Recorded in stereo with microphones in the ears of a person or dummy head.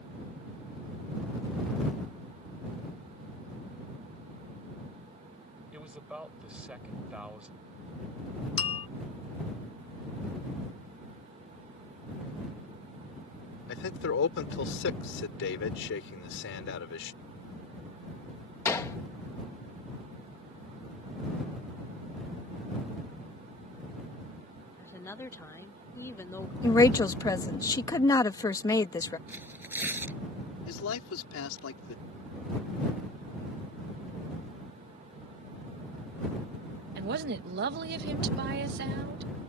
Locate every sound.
5.7 s a man speaking: 5° right (ahead or behind)
8.6 s a bell: 30° left (ahead or behind)
13.7 s a man speaking: 70° left (ahead or behind)
18.6 s a gunshot: 20° left (ahead or behind)
24.8 s a woman speaking: 15° left (ahead or behind)
26.6 s a woman speaking: 20° left (ahead or behind)
29.3 s tearing paper: 15° right (ahead or behind)
30.7 s a man speaking: 80° left
37.0 s a woman speaking: 60° right (ahead or behind)